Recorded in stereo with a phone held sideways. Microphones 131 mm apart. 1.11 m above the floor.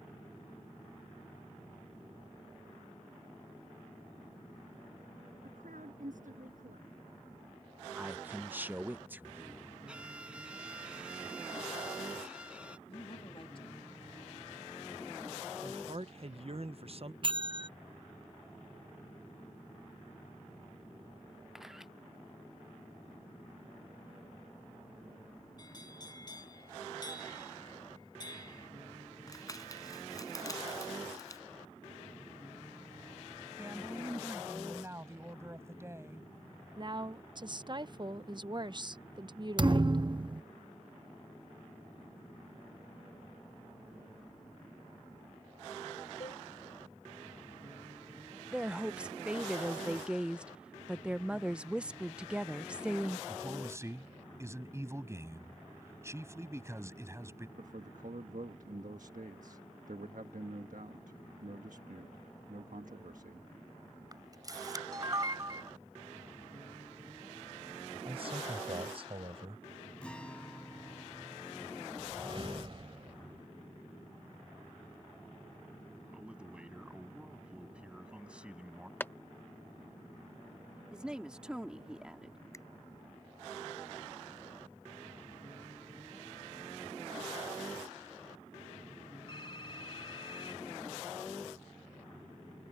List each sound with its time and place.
5.4 s a woman speaking: 80° right
8.0 s a man speaking: 15° right (ahead or behind)
9.9 s a violin: 10° right (ahead or behind)
12.9 s a man speaking: 45° left (ahead or behind)
15.6 s a man speaking: 50° right (ahead or behind)
17.2 s a bell: 40° right (ahead or behind)
21.6 s a camera shutter: centre (ahead or behind)
25.6 s a bell: 35° left (ahead or behind)
29.3 s crumpling: 30° left (ahead or behind)
33.6 s a woman speaking: 20° right (ahead or behind)
36.8 s a woman speaking: 35° right (ahead or behind)
39.6 s a thud: 35° right (ahead or behind)
46.2 s a cowbell: 50° left (ahead or behind)
48.5 s a woman speaking: 10° right (ahead or behind)
53.3 s a man speaking: 20° right (ahead or behind)
57.6 s a man speaking: 80° right
64.1 s a camera shutter: 30° right (ahead or behind)
68.0 s a man speaking: 45° right (ahead or behind)
70.0 s a guitar: 10° left (ahead or behind)
72.0 s a whoosh: 45° right (ahead or behind)
76.1 s a man speaking: 10° right (ahead or behind)
79.0 s a clap: 15° left (ahead or behind)
80.9 s a woman speaking: 5° right (ahead or behind)
82.5 s a finger snap: 25° left (ahead or behind)
89.3 s typing on a keyboard: 40° left (ahead or behind)